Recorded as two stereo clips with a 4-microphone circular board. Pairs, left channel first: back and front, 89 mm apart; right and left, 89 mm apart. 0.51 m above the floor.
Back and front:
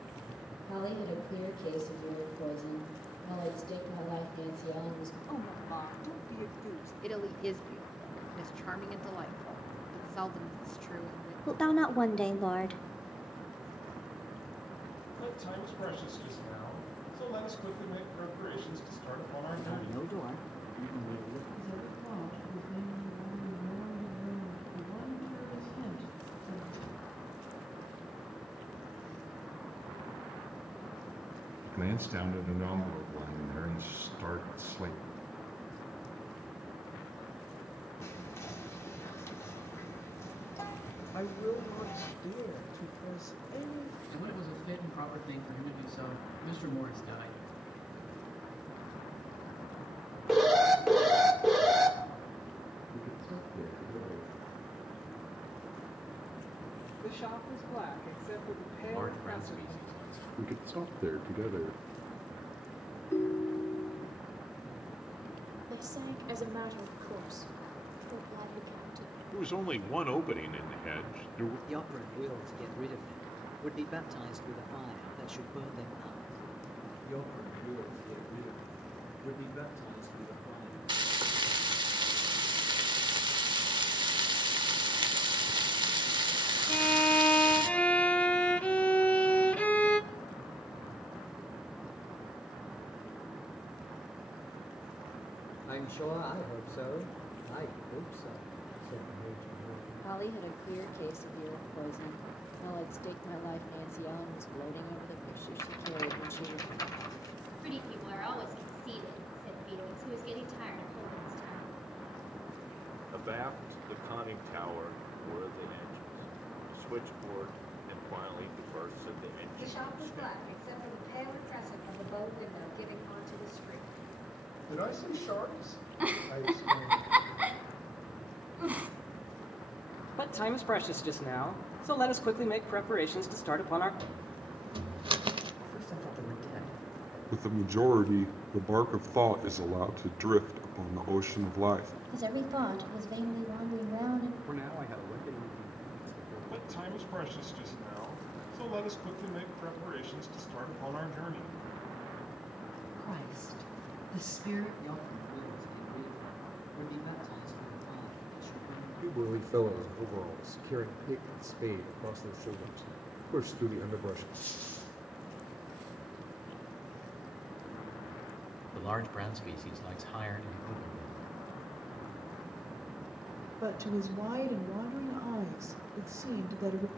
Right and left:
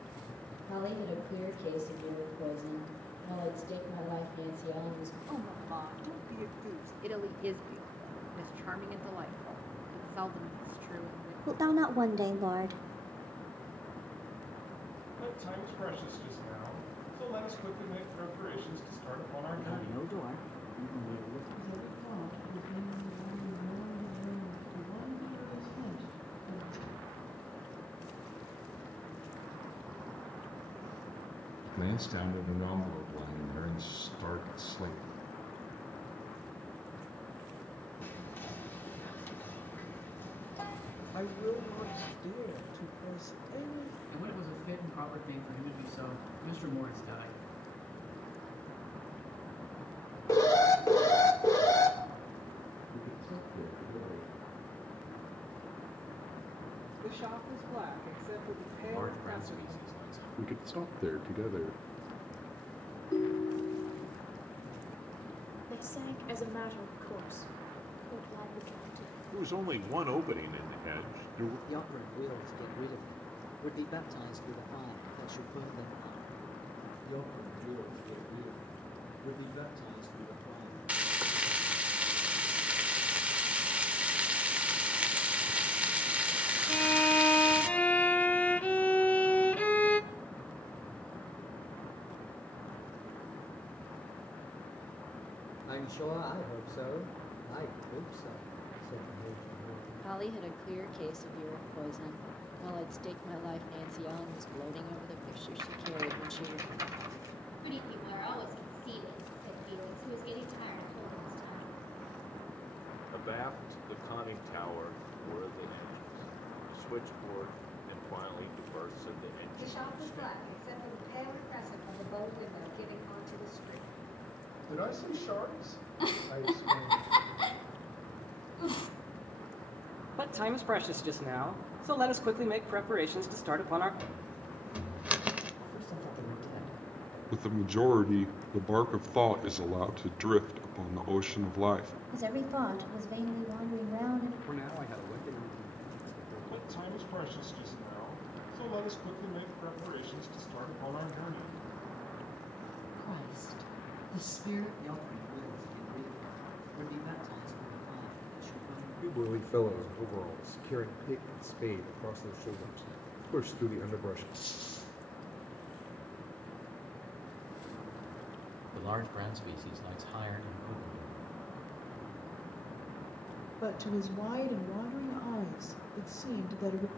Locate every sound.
0.7 s a woman speaking: 150° right, 8.5 m
5.3 s a woman speaking: 140° left, 1.0 m
7.0 s a woman speaking: 110° left, 0.7 m
11.5 s a woman speaking: 105° left, 0.8 m
15.2 s a man speaking: 160° right, 3 m
19.6 s a man speaking: 135° right, 1.1 m
21.6 s a woman speaking: 100° right, 3.5 m
26.7 s a thud: 175° right, 9 m
31.6 s a man speaking: 65° right, 3 m
38.0 s whispering: 145° right, 1.1 m
41.1 s a woman speaking: 135° right, 1.7 m
44.1 s a man speaking: 150° right, 4.5 m
50.3 s an alarm: 85° right, 2.5 m
52.9 s a man speaking: 90° right, 5.5 m
57.0 s a woman speaking: 130° left, 1.4 m
58.8 s a man speaking: 115° right, 1.9 m
60.4 s a man speaking: 15° left, 0.8 m
63.1 s a ringtone: 125° right, 0.6 m
65.7 s a woman speaking: 30° right, 2 m
69.3 s a man speaking: 110° left, 0.8 m
71.7 s a man speaking: 80° right, 0.9 m
77.0 s a man speaking: 120° right, 6 m
80.9 s frying: 15° left, 0.8 m
86.7 s a violin: 135° right, 0.7 m
95.7 s a man speaking: 125° right, 1.2 m
100.0 s a woman speaking: 170° right, 0.8 m
105.6 s a rattle: 140° left, 1.6 m
107.6 s a woman speaking: 85° right, 5 m
113.1 s a man speaking: 50° right, 1.1 m
119.6 s a woman speaking: 135° right, 4 m
124.7 s a man speaking: 130° right, 3 m
126.0 s a giggle: 70° right, 1.1 m
130.2 s a man speaking: 135° left, 1.2 m
134.0 s a cupboard door: 15° left, 0.7 m
135.6 s a man speaking: 90° right, 5 m
137.3 s a man speaking: 15° left, 0.8 m
142.1 s a woman speaking: 35° left, 2.5 m
144.5 s a man speaking: 40° right, 1.3 m
146.5 s a man speaking: 85° right, 2.5 m
153.0 s a woman speaking: 100° right, 3 m
154.8 s a man speaking: 145° left, 4.5 m
159.0 s a man speaking: 35° right, 1.0 m
164.3 s a dropped coin: 105° right, 5 m
168.8 s a man speaking: 100° left, 1.9 m
173.6 s a woman speaking: 45° right, 1.7 m